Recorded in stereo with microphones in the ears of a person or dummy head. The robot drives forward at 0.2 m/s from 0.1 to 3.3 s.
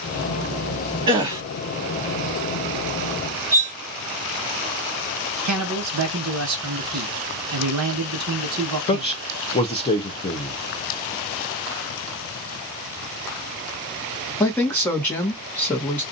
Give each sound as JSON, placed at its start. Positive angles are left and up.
{"t": 1.1, "sound": "a gasp", "side_deg": -25, "distance_m": 0.8}
{"t": 3.5, "sound": "cutlery clinking", "side_deg": 0, "distance_m": 1.4}
{"t": 5.5, "sound": "a man speaking", "side_deg": -85, "distance_m": 1.0}
{"t": 8.9, "sound": "a man speaking", "side_deg": 25, "distance_m": 0.6}
{"t": 14.4, "sound": "a woman speaking", "side_deg": 10, "distance_m": 0.9}